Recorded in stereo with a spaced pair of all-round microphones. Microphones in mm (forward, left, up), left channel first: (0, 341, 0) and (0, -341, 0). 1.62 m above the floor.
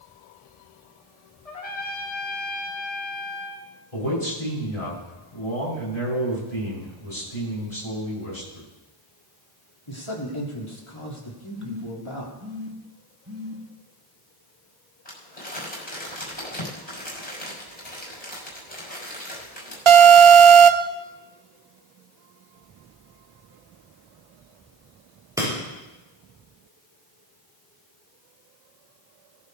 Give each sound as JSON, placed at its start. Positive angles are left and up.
{"t": 1.4, "sound": "a trumpet", "side_deg": 60, "distance_m": 1.3}
{"t": 3.9, "sound": "a man speaking", "side_deg": 55, "distance_m": 6.5}
{"t": 9.9, "sound": "a man speaking", "side_deg": 45, "distance_m": 3.5}
{"t": 11.5, "sound": "a phone buzzing", "side_deg": -25, "distance_m": 3.5}
{"t": 15.1, "sound": "crumpling", "side_deg": 70, "distance_m": 5.5}
{"t": 19.9, "sound": "an alarm", "side_deg": -45, "distance_m": 0.6}
{"t": 25.4, "sound": "breaking glass", "side_deg": -5, "distance_m": 8.0}